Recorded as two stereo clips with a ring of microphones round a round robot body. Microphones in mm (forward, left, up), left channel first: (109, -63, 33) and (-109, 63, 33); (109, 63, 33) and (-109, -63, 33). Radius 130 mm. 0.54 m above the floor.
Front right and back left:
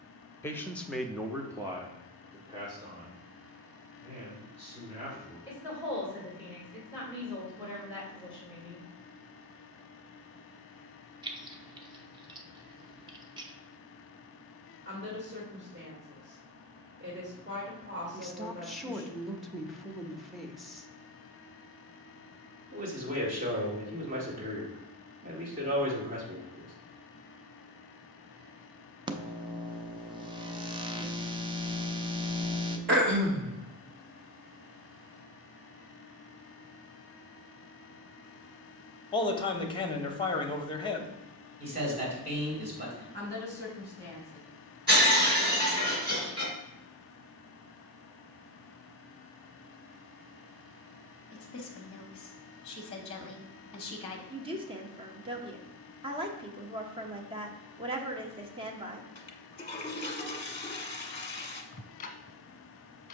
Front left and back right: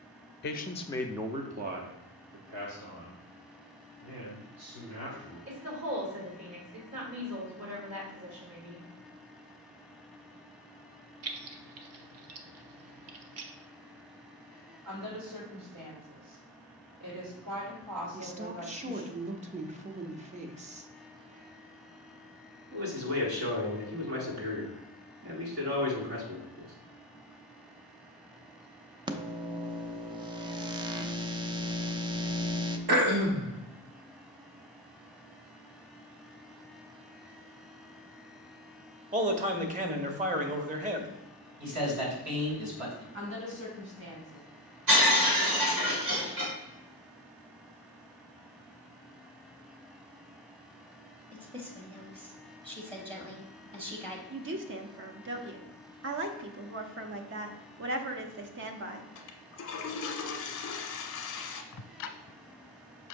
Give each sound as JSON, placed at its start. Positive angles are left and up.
{"t": 0.4, "sound": "a man speaking", "azimuth_deg": 45, "distance_m": 0.8}
{"t": 5.5, "sound": "a woman speaking", "azimuth_deg": -130, "distance_m": 2.5}
{"t": 11.2, "sound": "keys jangling", "azimuth_deg": -140, "distance_m": 0.8}
{"t": 14.8, "sound": "a woman speaking", "azimuth_deg": -145, "distance_m": 2.5}
{"t": 18.1, "sound": "a woman speaking", "azimuth_deg": -120, "distance_m": 0.8}
{"t": 22.7, "sound": "a man speaking", "azimuth_deg": -160, "distance_m": 2.0}
{"t": 29.1, "sound": "a microwave", "azimuth_deg": 180, "distance_m": 0.6}
{"t": 32.9, "sound": "throat clearing", "azimuth_deg": -160, "distance_m": 1.7}
{"t": 39.1, "sound": "a man speaking", "azimuth_deg": -95, "distance_m": 1.0}
{"t": 41.6, "sound": "a man speaking", "azimuth_deg": -145, "distance_m": 3.0}
{"t": 43.1, "sound": "a woman speaking", "azimuth_deg": -110, "distance_m": 2.5}
{"t": 44.9, "sound": "breaking glass", "azimuth_deg": -140, "distance_m": 3.0}
{"t": 51.3, "sound": "a woman speaking", "azimuth_deg": -90, "distance_m": 1.0}
{"t": 54.3, "sound": "a woman speaking", "azimuth_deg": -145, "distance_m": 0.9}
{"t": 59.1, "sound": "a toilet flushing", "azimuth_deg": 35, "distance_m": 1.0}
{"t": 61.7, "sound": "ticking", "azimuth_deg": 25, "distance_m": 0.8}